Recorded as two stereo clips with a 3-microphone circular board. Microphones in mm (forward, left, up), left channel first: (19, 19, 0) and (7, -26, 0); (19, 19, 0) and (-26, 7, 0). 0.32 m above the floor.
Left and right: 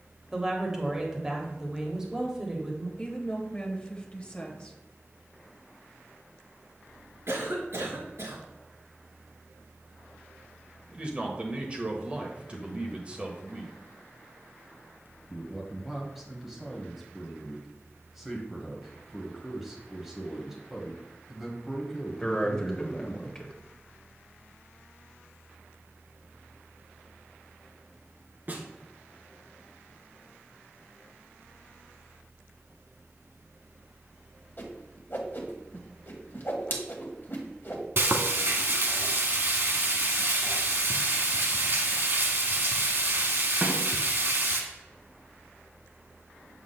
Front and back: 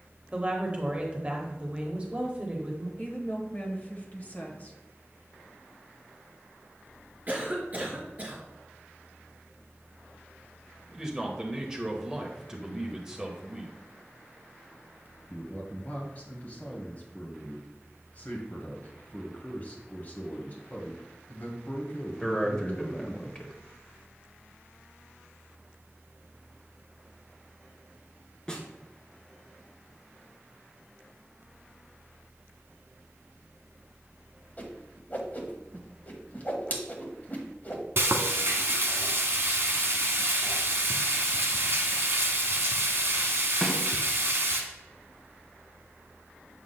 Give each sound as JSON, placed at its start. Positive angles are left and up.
{"t": 0.3, "sound": "a woman speaking", "azimuth_deg": -170, "distance_m": 1.2}
{"t": 3.0, "sound": "a woman speaking", "azimuth_deg": 25, "distance_m": 1.2}
{"t": 7.3, "sound": "a cough", "azimuth_deg": -115, "distance_m": 3.5}
{"t": 10.9, "sound": "a man speaking", "azimuth_deg": -110, "distance_m": 1.1}
{"t": 15.3, "sound": "a man speaking", "azimuth_deg": -25, "distance_m": 1.5}
{"t": 22.2, "sound": "a man speaking", "azimuth_deg": 45, "distance_m": 1.0}
{"t": 28.5, "sound": "a snare drum", "azimuth_deg": -60, "distance_m": 1.3}
{"t": 34.6, "sound": "a whoosh", "azimuth_deg": 55, "distance_m": 1.1}
{"t": 38.0, "sound": "frying", "azimuth_deg": -135, "distance_m": 0.9}
{"t": 43.6, "sound": "a snare drum", "azimuth_deg": -60, "distance_m": 1.1}